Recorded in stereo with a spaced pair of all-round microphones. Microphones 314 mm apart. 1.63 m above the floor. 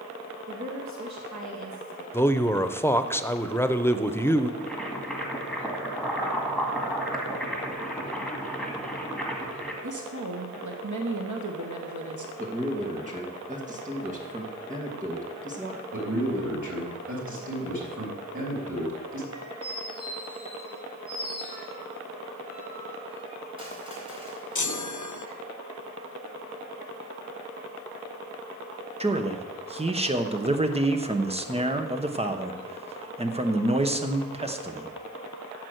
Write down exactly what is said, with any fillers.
The river swished by against its edge. Though you are a fox, I would rather live with you. This poem, like many another benevolence, but real literature, as distinguished from anecdote, does not. But real literature, as distinguished from anecdote, does. Surely he shall deliver thee from the snare of the fowler, and from the noisome pestilence.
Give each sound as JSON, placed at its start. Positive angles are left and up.
{"t": 0.5, "sound": "a woman speaking", "side_deg": -65, "distance_m": 1.3}
{"t": 2.1, "sound": "a man speaking", "side_deg": 10, "distance_m": 0.6}
{"t": 4.6, "sound": "boiling", "side_deg": 0, "distance_m": 2.0}
{"t": 9.8, "sound": "a woman speaking", "side_deg": -75, "distance_m": 1.0}
{"t": 12.4, "sound": "a man speaking", "side_deg": -25, "distance_m": 2.0}
{"t": 15.9, "sound": "a man speaking", "side_deg": -75, "distance_m": 3.5}
{"t": 19.3, "sound": "a squeak", "side_deg": -15, "distance_m": 4.5}
{"t": 24.6, "sound": "a chime", "side_deg": 75, "distance_m": 0.6}
{"t": 29.0, "sound": "a man speaking", "side_deg": -20, "distance_m": 1.0}